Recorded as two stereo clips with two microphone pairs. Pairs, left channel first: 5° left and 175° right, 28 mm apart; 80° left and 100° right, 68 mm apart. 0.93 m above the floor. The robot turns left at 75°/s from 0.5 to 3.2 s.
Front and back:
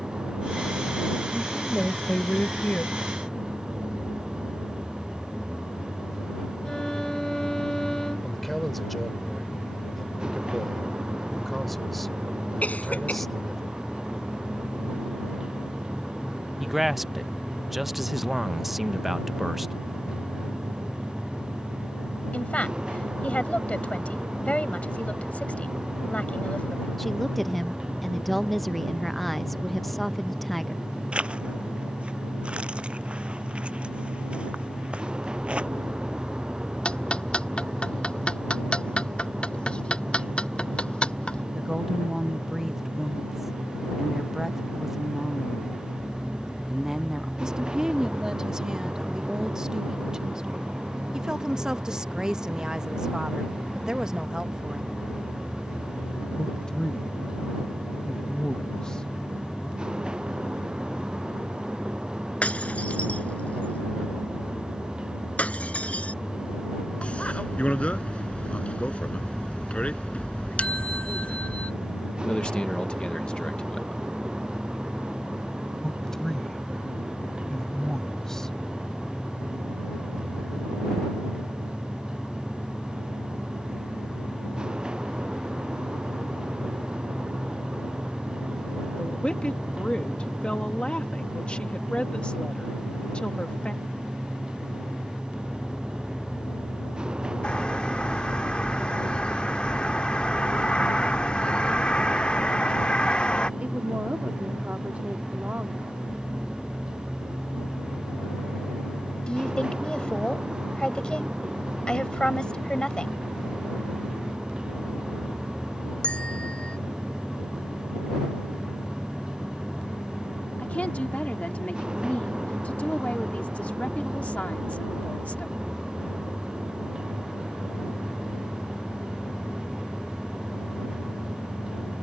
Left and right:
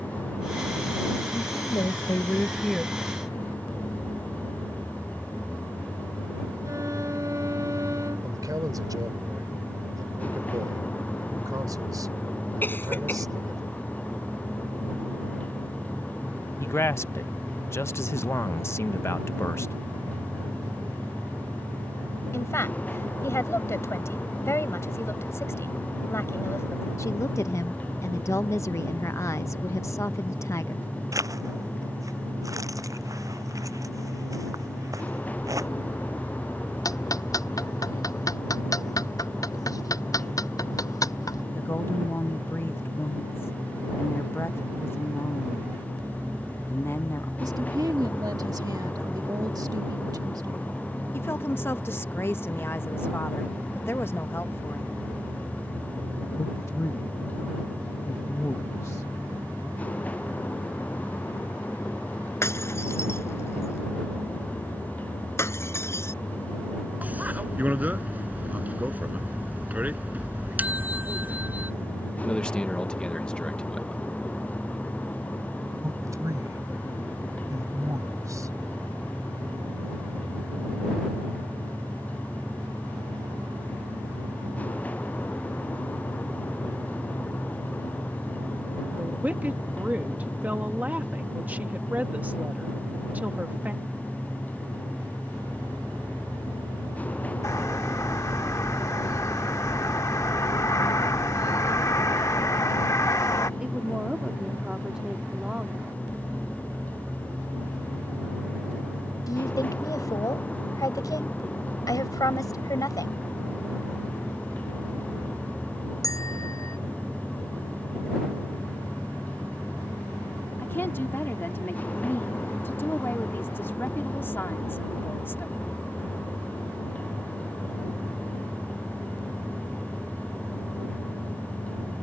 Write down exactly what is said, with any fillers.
My favorite here. Oh, Calvin's a joke, boy. The book. Consoles. Tennis. He grasped it, just as his lungs seemed about to burst. In fact, he had looked at twenty, very much as he looked at sixteen, lacking a little bit. She looked at him, and the dull misery in her eyes would have softened a tiger. The Golden One breathed once, and their breath was long. And then their his companion leant his hand on the old stooped tombstone. He felt himself disgraced in the eyes of his father, but there was no help for it. Book three. The Wolves. You want to do it? I'll go for it. Ready? Another standard altogether is directed by Book three. The Wolves. The wicked brute fell a-laughing when she had read this letter, till her fat Do you think me a fool? Cried the king. I have promised her nothing. I can't do better than to make it mean to do away with these disreputable signs of the old stone.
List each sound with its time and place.
1.3 s a woman speaking: 95° left; by 2.9 s 20° right
6.7 s a violin: 65° right
8.2 s a man speaking: 85° right
12.6 s a cough: 20° left
16.6 s a man speaking: 105° left
22.3 s a woman speaking: 30° left
27.0 s a woman speaking: 85° left
31.1 s a zipper: 135° right
36.9 s ticking: 50° left
41.5 s a woman speaking: 110° left
47.4 s a woman speaking: 115° right
51.1 s a woman speaking: 125° left
56.4 s a man speaking: 50° left
62.4 s breaking glass: 30° left
67.0 s a bicycle bell: 35° right
72.2 s a man speaking: 10° left
75.8 s a man speaking: 70° right
89.0 s a woman speaking: 40° right
97.4 s a bird: 45° left
103.6 s a woman speaking: 175° right
109.3 s a woman speaking: 55° left
116.0 s a bell: 50° left
120.6 s a woman speaking: 25° left